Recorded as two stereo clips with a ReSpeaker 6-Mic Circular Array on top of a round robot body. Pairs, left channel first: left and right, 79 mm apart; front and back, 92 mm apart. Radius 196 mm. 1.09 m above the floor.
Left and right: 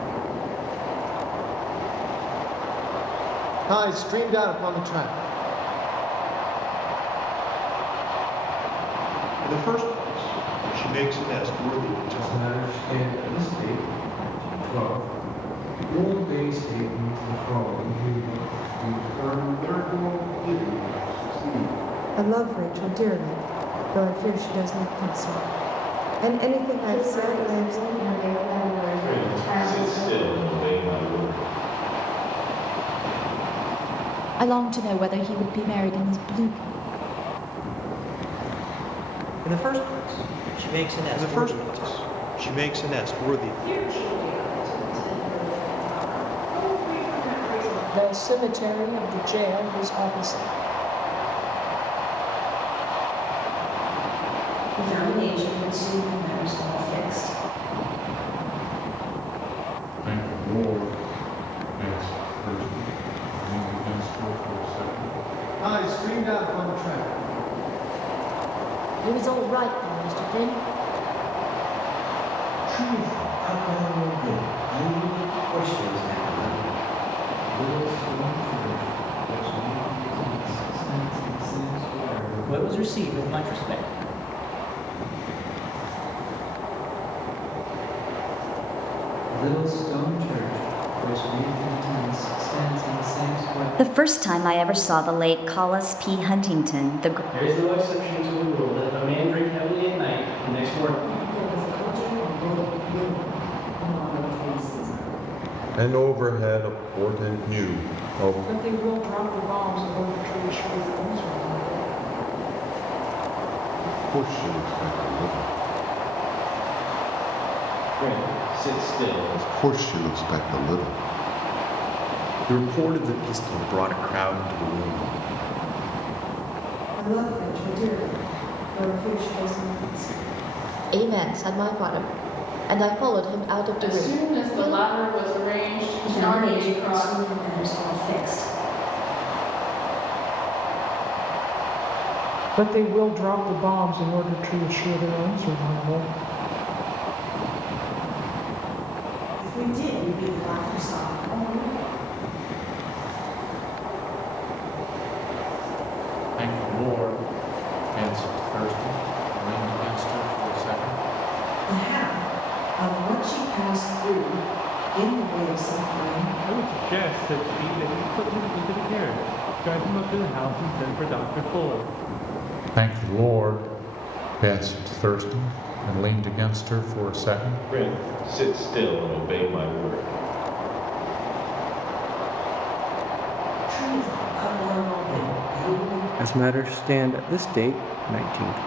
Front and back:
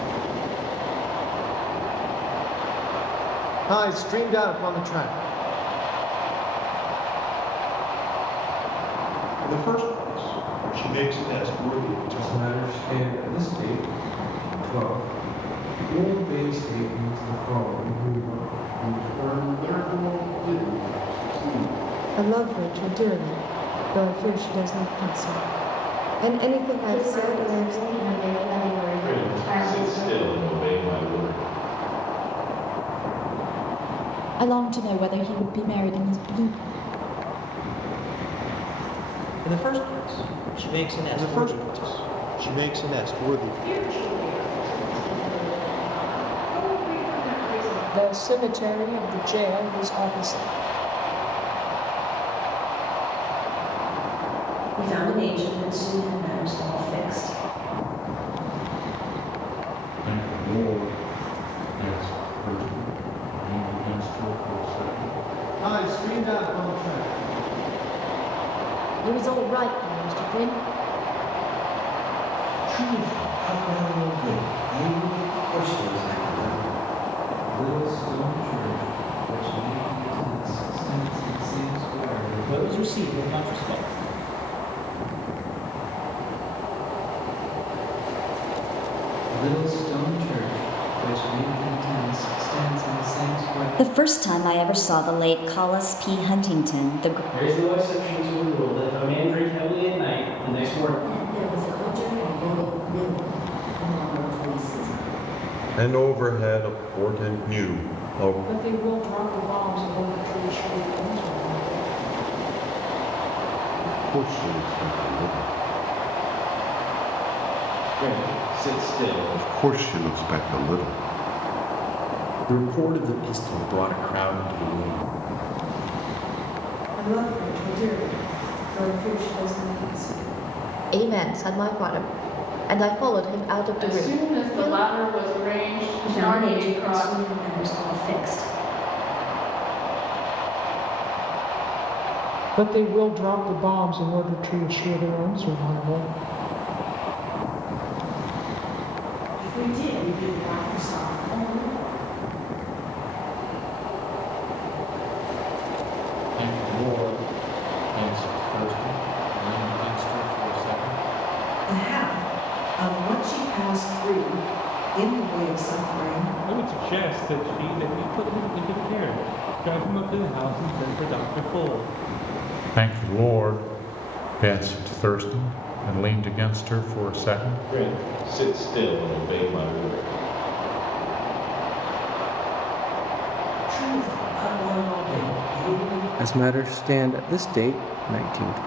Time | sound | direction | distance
3.7 | a man speaking | 55° right | 0.7 m
9.4 | a man speaking | 5° left | 1.8 m
12.1 | a man speaking | 130° left | 4 m
18.8 | a man speaking | 170° left | 3.5 m
22.2 | a woman speaking | 140° right | 0.6 m
26.8 | a woman speaking | 115° left | 3.5 m
29.0 | a man speaking | 50° left | 4.5 m
34.4 | a woman speaking | 10° left | 0.7 m
39.5 | a man speaking | 25° right | 1.0 m
41.1 | a man speaking | 170° left | 0.9 m
43.6 | a woman speaking | 45° left | 4 m
47.9 | a woman speaking | 135° right | 0.7 m
54.8 | a woman speaking | 100° left | 3.5 m
60.0 | a man speaking | 15° right | 3 m
65.6 | a man speaking | 5° left | 3 m
69.0 | a woman speaking | 45° left | 1.5 m
72.6 | a man speaking | 125° left | 1.7 m
75.3 | a man speaking | 15° left | 4.5 m
77.5 | a man speaking | 40° left | 2 m
82.5 | a man speaking | straight behind | 1.6 m
89.3 | a man speaking | 45° left | 2.5 m
93.8 | a woman speaking | 10° right | 0.6 m
97.3 | a man speaking | 15° right | 3 m
101.0 | a woman speaking | 105° left | 4.5 m
105.8 | a man speaking | 50° right | 1.0 m
108.5 | a woman speaking | 15° right | 1.9 m
113.8 | a man speaking | straight behind | 0.7 m
118.0 | a man speaking | 120° left | 3 m
119.3 | a man speaking | 115° left | 0.9 m
122.5 | a man speaking | straight ahead | 1.2 m
127.0 | a woman speaking | 105° left | 3 m
130.9 | a woman speaking | 55° right | 0.8 m
133.8 | a woman speaking | 110° left | 3 m
136.0 | a woman speaking | 90° left | 3 m
142.6 | a woman speaking | 150° right | 0.7 m
149.4 | a woman speaking | 25° left | 2.5 m
156.4 | a man speaking | straight behind | 1.3 m
161.7 | a woman speaking | 60° left | 3 m
166.5 | a man speaking | 20° left | 0.7 m
172.8 | a man speaking | 60° right | 0.9 m
177.7 | a man speaking | 20° right | 2 m
183.6 | a man speaking | 60° left | 4 m
186.2 | a man speaking | 140° right | 0.5 m